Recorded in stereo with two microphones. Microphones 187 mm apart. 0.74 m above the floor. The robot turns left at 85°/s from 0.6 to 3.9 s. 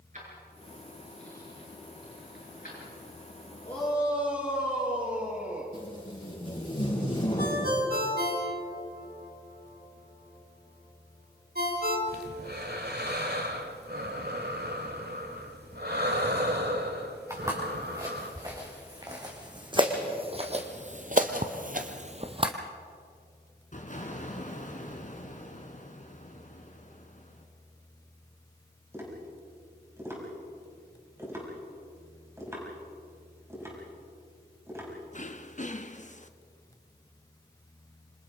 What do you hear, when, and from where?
0.1 s keys jangling: 45° right (ahead or behind), 7 m; by 3.0 s 25° left (ahead or behind), 7 m
3.6 s a shout: 15° left (ahead or behind), 10 m; by 5.8 s 5° right (ahead or behind), 10 m
5.7 s tape being pulled: 30° left (ahead or behind), 7 m
7.4 s a ringtone: 60° right (ahead or behind), 4 m
12.1 s breathing: 65° right (ahead or behind), 1.6 m
17.3 s footsteps: 15° right (ahead or behind), 5.5 m; by 22.6 s 30° right (ahead or behind), 1.5 m
23.7 s an explosion: 45° left (ahead or behind), 2.5 m
28.9 s tapping: 15° right (ahead or behind), 5.5 m
35.1 s throat clearing: 45° left (ahead or behind), 0.8 m